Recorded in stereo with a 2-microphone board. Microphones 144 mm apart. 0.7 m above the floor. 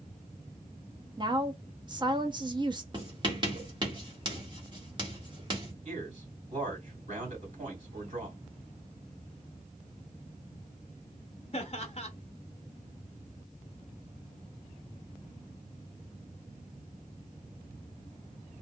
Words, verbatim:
Now, silence is useless. Ears, large, round at the points or drop.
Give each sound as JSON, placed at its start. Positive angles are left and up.
{"t": 1.2, "sound": "a woman speaking", "side_deg": -30, "distance_m": 0.7}
{"t": 2.9, "sound": "writing", "side_deg": -30, "distance_m": 1.4}
{"t": 5.8, "sound": "a man speaking", "side_deg": -55, "distance_m": 2.0}
{"t": 11.5, "sound": "laughter", "side_deg": 45, "distance_m": 0.6}